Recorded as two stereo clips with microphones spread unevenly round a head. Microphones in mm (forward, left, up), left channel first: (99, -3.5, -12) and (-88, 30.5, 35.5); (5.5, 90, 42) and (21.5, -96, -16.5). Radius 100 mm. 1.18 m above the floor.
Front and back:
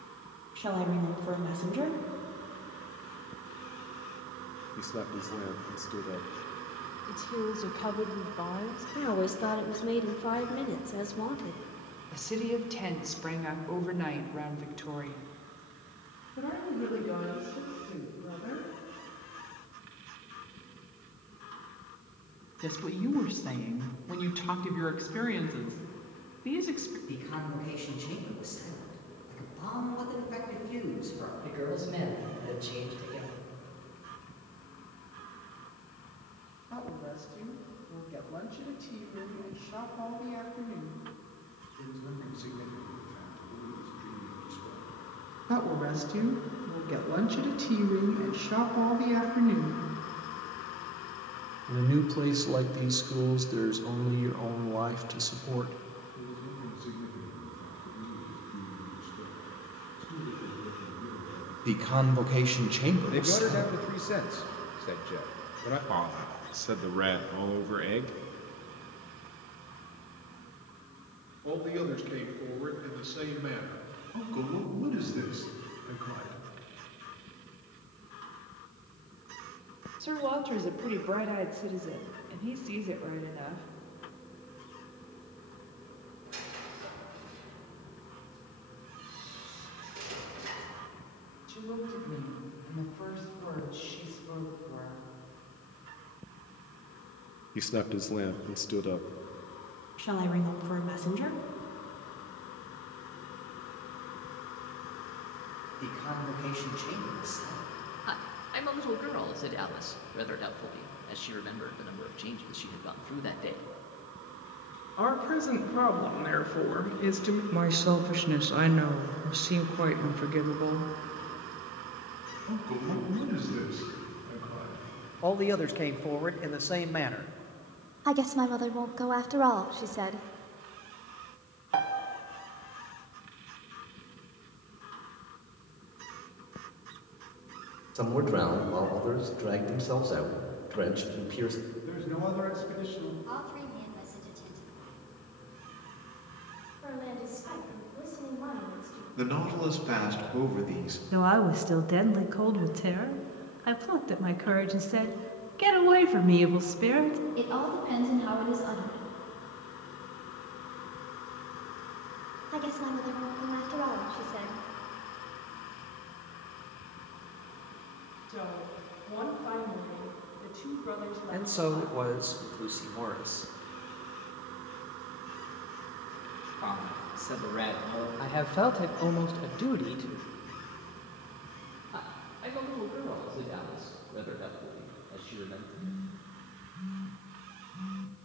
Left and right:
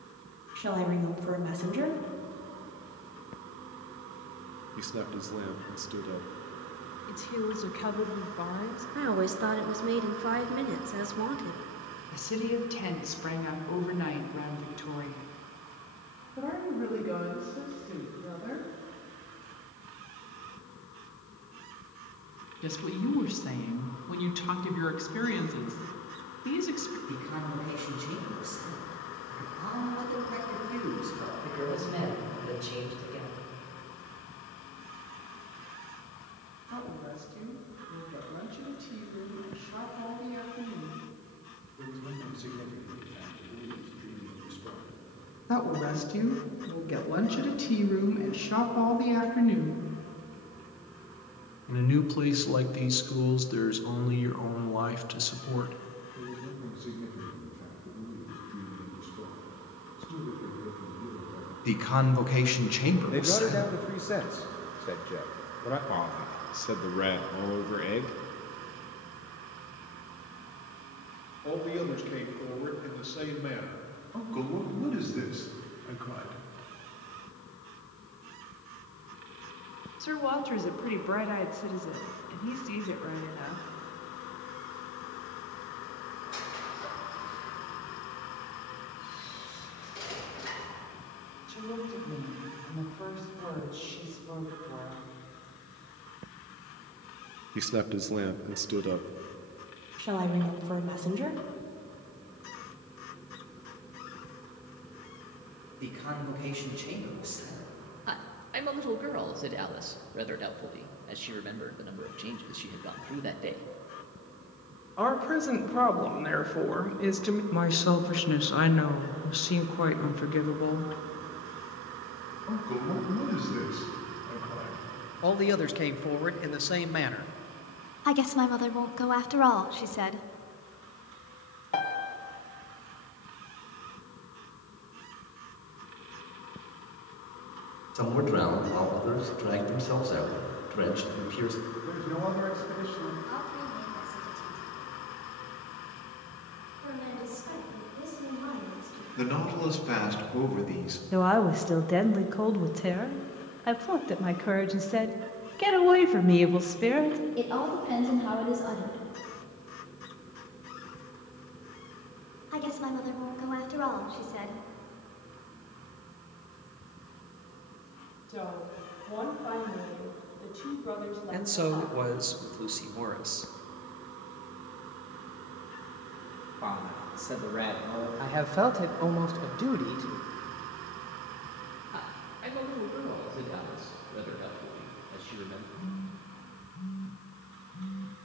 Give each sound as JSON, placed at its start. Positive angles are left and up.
{"t": 0.6, "sound": "a woman speaking", "azimuth_deg": -125, "distance_m": 1.9}
{"t": 4.8, "sound": "a man speaking", "azimuth_deg": -85, "distance_m": 0.7}
{"t": 7.1, "sound": "a woman speaking", "azimuth_deg": 55, "distance_m": 0.7}
{"t": 8.9, "sound": "a woman speaking", "azimuth_deg": -70, "distance_m": 0.8}
{"t": 12.1, "sound": "a woman speaking", "azimuth_deg": 80, "distance_m": 1.5}
{"t": 16.4, "sound": "a woman speaking", "azimuth_deg": -5, "distance_m": 2.5}
{"t": 22.6, "sound": "a woman speaking", "azimuth_deg": 70, "distance_m": 1.2}
{"t": 27.1, "sound": "a man speaking", "azimuth_deg": -55, "distance_m": 3.0}
{"t": 31.4, "sound": "a man speaking", "azimuth_deg": -145, "distance_m": 5.0}
{"t": 36.7, "sound": "a woman speaking", "azimuth_deg": -85, "distance_m": 2.5}
{"t": 41.8, "sound": "a man speaking", "azimuth_deg": -15, "distance_m": 3.5}
{"t": 45.5, "sound": "a woman speaking", "azimuth_deg": 130, "distance_m": 1.5}
{"t": 51.7, "sound": "a man speaking", "azimuth_deg": 95, "distance_m": 0.9}
{"t": 56.1, "sound": "a man speaking", "azimuth_deg": -30, "distance_m": 5.0}
{"t": 61.6, "sound": "a man speaking", "azimuth_deg": 105, "distance_m": 0.9}
{"t": 63.1, "sound": "a man speaking", "azimuth_deg": 5, "distance_m": 0.6}
{"t": 65.9, "sound": "a man speaking", "azimuth_deg": 150, "distance_m": 0.5}
{"t": 71.4, "sound": "a man speaking", "azimuth_deg": 155, "distance_m": 2.5}
{"t": 74.1, "sound": "a man speaking", "azimuth_deg": -165, "distance_m": 2.5}
{"t": 80.0, "sound": "a woman speaking", "azimuth_deg": 105, "distance_m": 1.0}
{"t": 86.2, "sound": "a squeak", "azimuth_deg": 180, "distance_m": 5.0}
{"t": 91.5, "sound": "a woman speaking", "azimuth_deg": -10, "distance_m": 4.0}
{"t": 97.5, "sound": "a man speaking", "azimuth_deg": -55, "distance_m": 0.6}
{"t": 100.0, "sound": "a woman speaking", "azimuth_deg": -20, "distance_m": 1.3}
{"t": 105.8, "sound": "a man speaking", "azimuth_deg": -65, "distance_m": 3.0}
{"t": 108.1, "sound": "a man speaking", "azimuth_deg": -35, "distance_m": 0.9}
{"t": 115.0, "sound": "a woman speaking", "azimuth_deg": 0, "distance_m": 1.1}
{"t": 117.5, "sound": "a woman speaking", "azimuth_deg": 125, "distance_m": 0.8}
{"t": 122.5, "sound": "a man speaking", "azimuth_deg": -165, "distance_m": 5.0}
{"t": 125.2, "sound": "a man speaking", "azimuth_deg": 65, "distance_m": 0.6}
{"t": 128.1, "sound": "a woman speaking", "azimuth_deg": 95, "distance_m": 0.5}
{"t": 131.7, "sound": "a piano", "azimuth_deg": 150, "distance_m": 1.0}
{"t": 137.9, "sound": "a man speaking", "azimuth_deg": 100, "distance_m": 1.6}
{"t": 141.8, "sound": "a man speaking", "azimuth_deg": -10, "distance_m": 1.7}
{"t": 143.3, "sound": "a woman speaking", "azimuth_deg": 155, "distance_m": 1.8}
{"t": 146.8, "sound": "a woman speaking", "azimuth_deg": -90, "distance_m": 5.5}
{"t": 149.2, "sound": "a man speaking", "azimuth_deg": 135, "distance_m": 1.7}
{"t": 151.1, "sound": "a woman speaking", "azimuth_deg": -170, "distance_m": 0.7}
{"t": 157.4, "sound": "a woman speaking", "azimuth_deg": -170, "distance_m": 1.3}
{"t": 162.5, "sound": "a woman speaking", "azimuth_deg": 110, "distance_m": 1.6}
{"t": 168.3, "sound": "a woman speaking", "azimuth_deg": 25, "distance_m": 2.5}
{"t": 171.3, "sound": "a man speaking", "azimuth_deg": -105, "distance_m": 0.8}
{"t": 176.6, "sound": "a man speaking", "azimuth_deg": -15, "distance_m": 1.4}
{"t": 178.2, "sound": "a man speaking", "azimuth_deg": -45, "distance_m": 0.8}
{"t": 181.9, "sound": "a man speaking", "azimuth_deg": -120, "distance_m": 1.1}
{"t": 185.8, "sound": "a phone buzzing", "azimuth_deg": 75, "distance_m": 1.1}